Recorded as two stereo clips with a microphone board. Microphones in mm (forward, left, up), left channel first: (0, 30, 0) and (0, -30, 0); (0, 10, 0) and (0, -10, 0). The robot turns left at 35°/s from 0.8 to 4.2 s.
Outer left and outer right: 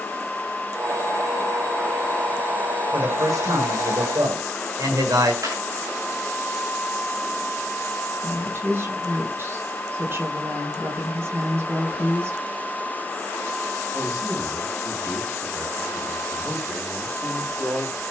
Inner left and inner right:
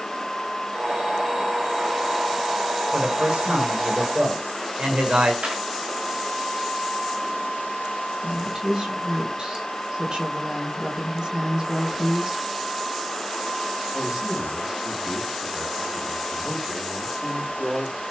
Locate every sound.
2.9 s a man speaking: 70° right, 5.5 m; by 5.3 s 115° right, 5.5 m
5.4 s a clap: 65° right (ahead or behind), 8.5 m
8.2 s a woman speaking: 40° right (ahead or behind), 4 m
13.9 s a man speaking: 40° right (ahead or behind), 8 m